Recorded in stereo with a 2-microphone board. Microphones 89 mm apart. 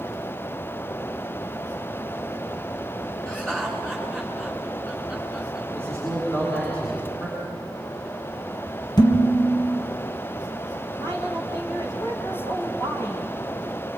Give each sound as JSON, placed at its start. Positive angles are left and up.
{"t": 3.3, "sound": "laughter", "side_deg": 5, "distance_m": 9.5}
{"t": 5.7, "sound": "a man speaking", "side_deg": 15, "distance_m": 8.0}
{"t": 9.0, "sound": "dishes clattering", "side_deg": 50, "distance_m": 3.0}
{"t": 11.0, "sound": "a woman speaking", "side_deg": 35, "distance_m": 3.5}